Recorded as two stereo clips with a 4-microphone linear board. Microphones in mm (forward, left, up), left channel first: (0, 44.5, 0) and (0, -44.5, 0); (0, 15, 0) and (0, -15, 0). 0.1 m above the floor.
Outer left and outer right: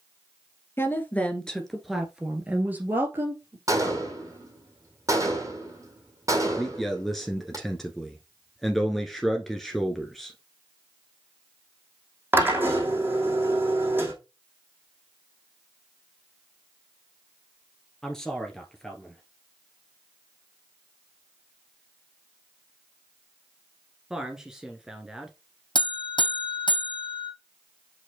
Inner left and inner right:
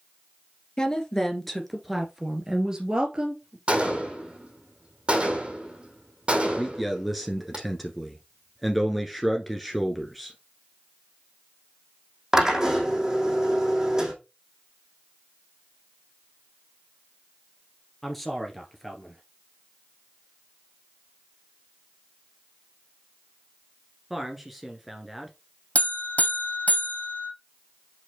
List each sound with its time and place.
0.8 s a woman speaking: 25° left (ahead or behind), 1.7 m; by 3.6 s 35° right (ahead or behind), 2.5 m
3.7 s a gunshot: 40° right (ahead or behind), 2.0 m
6.6 s a man speaking: centre (ahead or behind), 1.1 m
12.3 s a drill: 25° right (ahead or behind), 2.5 m
18.0 s a man speaking: 5° left (ahead or behind), 1.5 m
24.1 s a man speaking: 5° right (ahead or behind), 1.2 m
25.8 s a buzzer: 70° left (ahead or behind), 2.5 m